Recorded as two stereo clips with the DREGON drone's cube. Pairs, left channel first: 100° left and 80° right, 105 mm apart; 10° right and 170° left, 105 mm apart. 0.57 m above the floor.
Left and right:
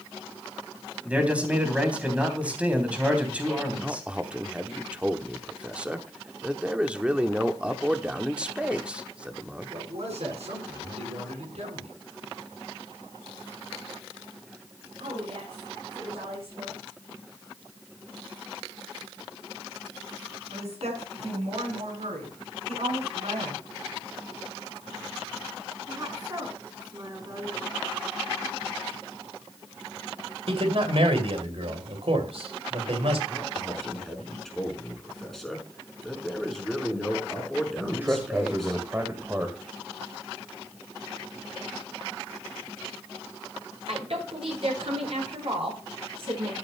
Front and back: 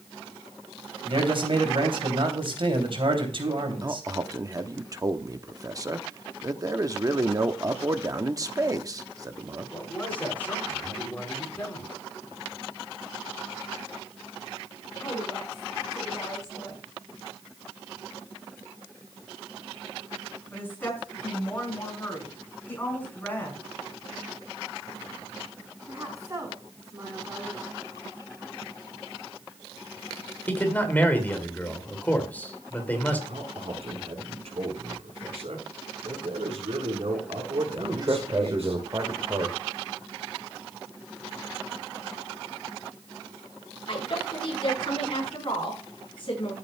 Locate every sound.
1.1 s a man speaking: 155° right, 3.5 m
3.8 s a man speaking: 150° right, 0.9 m
9.7 s a man speaking: 85° right, 7.5 m
15.0 s a woman speaking: 65° right, 5 m
20.5 s a woman speaking: 80° right, 6.5 m
25.9 s a woman speaking: 130° right, 5 m
30.5 s a man speaking: 85° right, 2.5 m
33.3 s a man speaking: 170° right, 5.5 m
37.8 s a man speaking: 145° right, 2 m
43.9 s a woman speaking: 50° right, 8.5 m